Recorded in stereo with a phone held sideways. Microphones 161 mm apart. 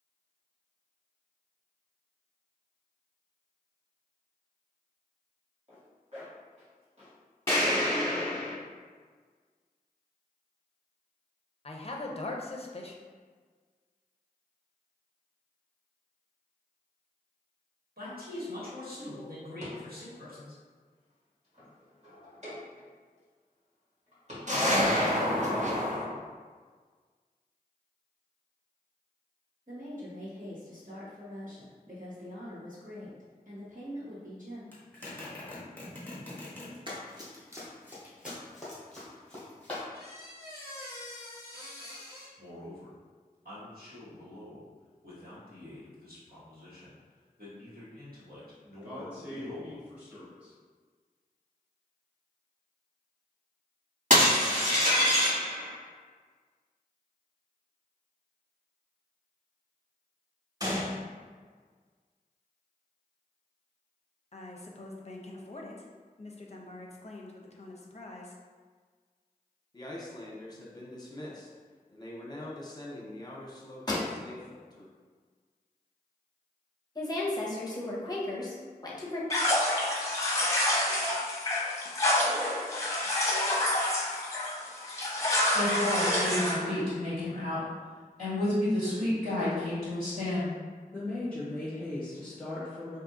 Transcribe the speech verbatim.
I have a dark suspicion. Black tea is much more suitable than green for sick persons. The major made haste to start for Russia because the honor was great and the payment would be generous. Moreover, I will show below, without the aid of this proposition, that neither intellect nor God save will... thee for service. I suppose the bank can afford it, Mister Dunbar exclaimed with a tone of surprise. The Icelanders had been dismissed, and they were now descending the outer slopes of Snæfell to... His ancestors, who were Quakers, went to... Brit- my feet to make him out, and with me the sweet guide came to a stand. The major made haste to start for...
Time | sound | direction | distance
5.7 | a zipper | 40° right (ahead or behind) | 1.7 m
7.5 | an explosion | 20° left (ahead or behind) | 1.8 m
11.7 | a man speaking | 40° left (ahead or behind) | 0.5 m
18.0 | a man speaking | 80° right | 1.7 m
19.6 | a rattle | 45° right (ahead or behind) | 1.5 m
24.5 | a whoosh | 50° right (ahead or behind) | 0.7 m
29.7 | a woman speaking | 60° right (ahead or behind) | 1.4 m
34.7 | a zipper | 15° left (ahead or behind) | 1.1 m
36.9 | running footsteps | 30° right (ahead or behind) | 1.1 m
39.9 | a squeak | 85° right | 1.3 m
42.4 | a man speaking | 70° right (ahead or behind) | 1.6 m
48.8 | a man speaking | 10° right (ahead or behind) | 1.1 m
54.1 | breaking glass | 55° right (ahead or behind) | 1.7 m
60.6 | a gunshot | 25° right (ahead or behind) | 0.9 m
64.3 | a woman speaking | 45° left (ahead or behind) | 0.5 m
69.7 | a man speaking | 25° left (ahead or behind) | 0.8 m
73.9 | a pop | 25° left (ahead or behind) | 0.8 m
77.0 | a woman speaking | 25° left (ahead or behind) | 0.8 m
79.3 | a splash | 20° left (ahead or behind) | 0.9 m
85.5 | a woman speaking | 75° right (ahead or behind) | 1.8 m
90.9 | a woman speaking | 10° left (ahead or behind) | 0.8 m